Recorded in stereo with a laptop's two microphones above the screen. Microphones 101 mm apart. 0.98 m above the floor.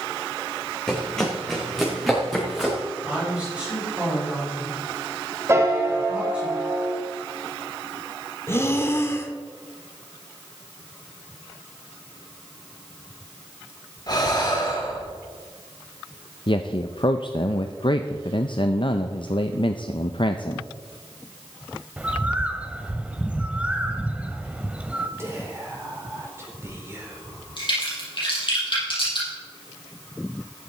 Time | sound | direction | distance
0.9 | running footsteps | 5° left (ahead or behind) | 3.5 m
3.0 | a woman speaking | 10° right (ahead or behind) | 5 m
5.5 | a piano | 25° right (ahead or behind) | 1.4 m
8.5 | breathing | 25° left (ahead or behind) | 1.3 m
14.1 | breathing | 40° left (ahead or behind) | 3.5 m
16.5 | a man speaking | 55° left (ahead or behind) | 0.5 m
22.0 | a bird | 15° right (ahead or behind) | 1.2 m
25.2 | whispering | 25° right (ahead or behind) | 4 m
27.6 | a crack | 50° left (ahead or behind) | 5 m